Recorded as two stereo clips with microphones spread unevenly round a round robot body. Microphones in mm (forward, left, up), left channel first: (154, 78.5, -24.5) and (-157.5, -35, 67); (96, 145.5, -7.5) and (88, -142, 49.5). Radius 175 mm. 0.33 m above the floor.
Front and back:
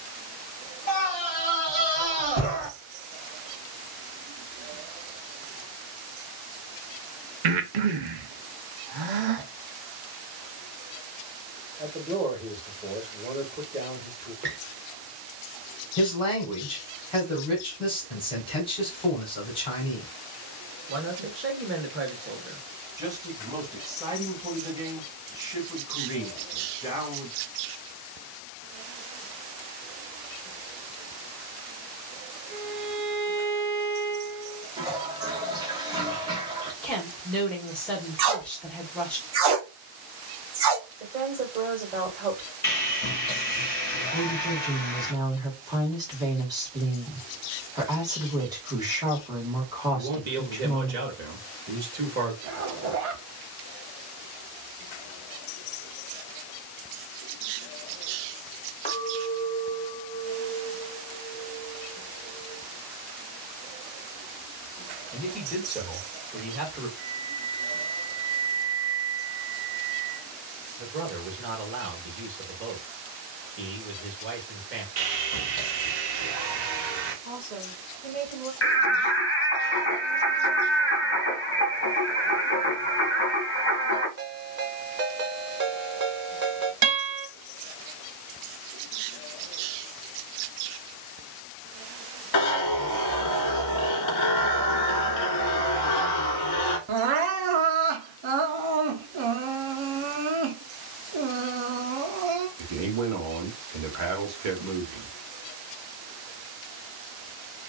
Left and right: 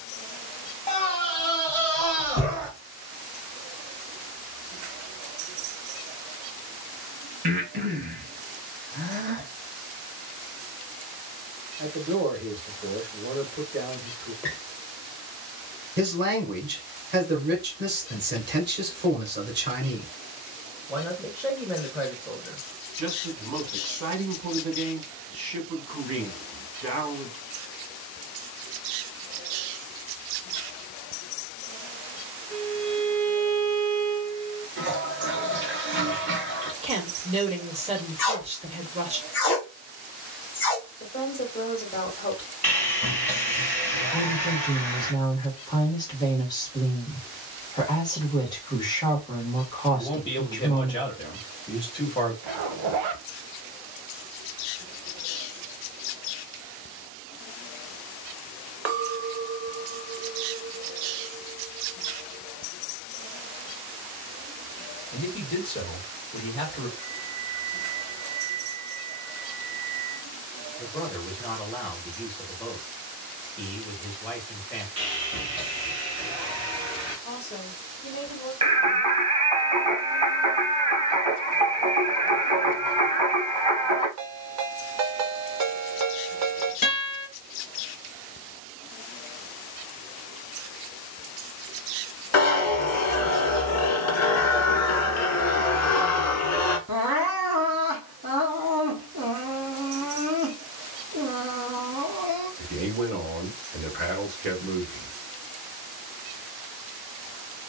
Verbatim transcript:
At the door, here's the fourth. Water put down his poop. His language has the richness and sententious fullness of the Chinese. Why not make Shakyman the private soldier? Just the most exciting point of the game, the ship was careening down. Kemp, noting the sudden flush that had rushed. The friends of Roosevelt hoped. Lady Georgina was now in her finest vein of spleen. Her acid wit grew sharper and more caustic. You won't be able to get much out of him. He's too far. And if he did so, would he have to... Re- the brother was not allowed the use of the boat. He, with his wife and family... Also, he made him look... The game went on, and the paddles kept moving.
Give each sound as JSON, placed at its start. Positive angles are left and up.
{"t": 0.9, "sound": "a scream", "azimuth_deg": 45, "distance_m": 1.8}
{"t": 7.4, "sound": "breathing", "azimuth_deg": -160, "distance_m": 0.6}
{"t": 11.8, "sound": "a man speaking", "azimuth_deg": -85, "distance_m": 1.1}
{"t": 14.4, "sound": "a squeak", "azimuth_deg": 145, "distance_m": 0.6}
{"t": 16.0, "sound": "a man speaking", "azimuth_deg": -35, "distance_m": 1.4}
{"t": 20.9, "sound": "a man speaking", "azimuth_deg": 170, "distance_m": 0.9}
{"t": 23.0, "sound": "a man speaking", "azimuth_deg": -65, "distance_m": 1.2}
{"t": 32.5, "sound": "a violin", "azimuth_deg": -130, "distance_m": 1.1}
{"t": 34.8, "sound": "a toilet flushing", "azimuth_deg": -65, "distance_m": 0.7}
{"t": 36.8, "sound": "a woman speaking", "azimuth_deg": -25, "distance_m": 1.1}
{"t": 38.2, "sound": "tape being pulled", "azimuth_deg": 150, "distance_m": 0.6}
{"t": 41.0, "sound": "a woman speaking", "azimuth_deg": 125, "distance_m": 1.7}
{"t": 42.6, "sound": "sawing", "azimuth_deg": 20, "distance_m": 1.6}
{"t": 44.1, "sound": "a woman speaking", "azimuth_deg": 100, "distance_m": 1.5}
{"t": 49.9, "sound": "a man speaking", "azimuth_deg": 135, "distance_m": 1.2}
{"t": 52.4, "sound": "a zipper", "azimuth_deg": -100, "distance_m": 0.6}
{"t": 58.9, "sound": "a clink", "azimuth_deg": -35, "distance_m": 0.8}
{"t": 65.1, "sound": "a man speaking", "azimuth_deg": 80, "distance_m": 1.7}
{"t": 67.0, "sound": "a flute", "azimuth_deg": 150, "distance_m": 1.9}
{"t": 70.8, "sound": "a man speaking", "azimuth_deg": 150, "distance_m": 1.2}
{"t": 75.0, "sound": "sawing", "azimuth_deg": -170, "distance_m": 0.8}
{"t": 77.2, "sound": "a woman speaking", "azimuth_deg": 75, "distance_m": 1.7}
{"t": 78.6, "sound": "singing", "azimuth_deg": -15, "distance_m": 1.3}
{"t": 84.2, "sound": "a ringtone", "azimuth_deg": -95, "distance_m": 0.8}
{"t": 86.8, "sound": "a guitar", "azimuth_deg": 155, "distance_m": 1.1}
{"t": 92.3, "sound": "a zipper", "azimuth_deg": 55, "distance_m": 1.0}
{"t": 96.9, "sound": "crying", "azimuth_deg": -140, "distance_m": 0.7}
{"t": 102.6, "sound": "a man speaking", "azimuth_deg": -145, "distance_m": 1.0}